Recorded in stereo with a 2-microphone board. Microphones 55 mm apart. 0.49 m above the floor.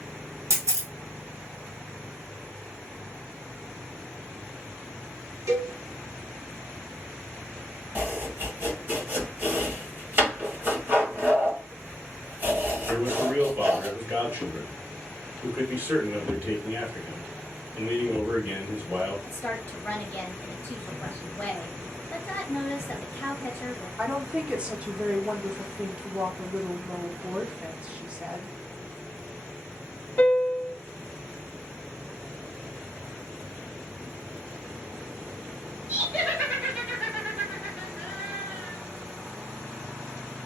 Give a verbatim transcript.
was the real father of his godchildren, who could be certain of their taking after him, and leading over again his wild... It started to run again in a tooth-brushing way, but Dot noticed that the cowcatcher... I don't think it's such a very wonderful thing to walk a little low board fence, she said.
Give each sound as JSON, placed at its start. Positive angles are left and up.
{"t": 0.5, "sound": "a camera shutter", "side_deg": -65, "distance_m": 1.9}
{"t": 5.5, "sound": "a cowbell", "side_deg": -75, "distance_m": 1.7}
{"t": 8.0, "sound": "chopping", "side_deg": -40, "distance_m": 1.7}
{"t": 12.9, "sound": "a man speaking", "side_deg": -35, "distance_m": 1.6}
{"t": 19.2, "sound": "a woman speaking", "side_deg": 35, "distance_m": 1.3}
{"t": 24.0, "sound": "a woman speaking", "side_deg": -20, "distance_m": 0.7}
{"t": 30.2, "sound": "a piano", "side_deg": 40, "distance_m": 0.5}
{"t": 35.9, "sound": "laughter", "side_deg": -25, "distance_m": 1.6}